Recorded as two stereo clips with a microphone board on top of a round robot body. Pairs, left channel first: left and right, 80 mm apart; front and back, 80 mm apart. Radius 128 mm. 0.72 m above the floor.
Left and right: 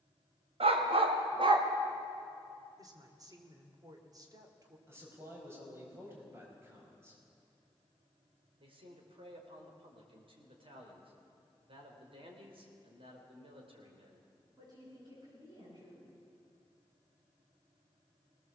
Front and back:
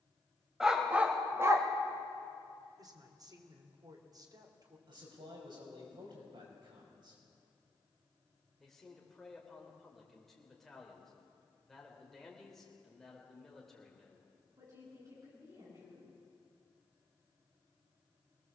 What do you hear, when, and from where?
0.6 s a dog barking: 95° right, 1.7 m; by 1.7 s 125° right, 1.3 m
2.8 s a woman speaking: 135° right, 2.5 m
4.9 s a man speaking: 150° right, 5.5 m
8.6 s a man speaking: 85° right, 3.5 m
14.6 s a woman speaking: 130° right, 10 m